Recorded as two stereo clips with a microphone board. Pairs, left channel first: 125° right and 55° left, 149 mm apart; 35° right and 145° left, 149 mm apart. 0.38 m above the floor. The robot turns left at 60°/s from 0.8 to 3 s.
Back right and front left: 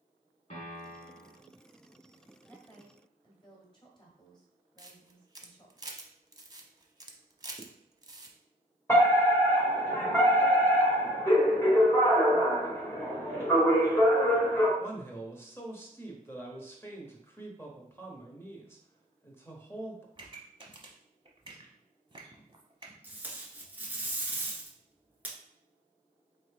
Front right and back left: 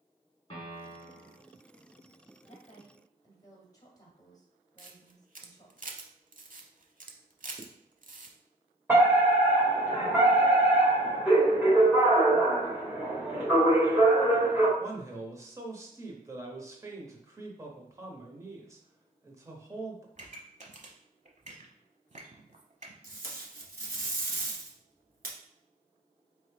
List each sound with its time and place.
0.5 s a piano: 85° right, 1.9 m; by 1.4 s 120° right, 1.9 m
2.5 s a woman speaking: 55° right, 1.7 m; by 5.8 s 85° right, 1.7 m
4.8 s a camera shutter: 120° left, 0.6 m
7.6 s a zipper: straight behind, 0.6 m
8.9 s a fire alarm: 160° right, 1.7 m
14.8 s a man speaking: straight behind, 0.8 m
20.1 s a pop: 110° left, 0.8 m
23.0 s tape being pulled: 135° left, 1.0 m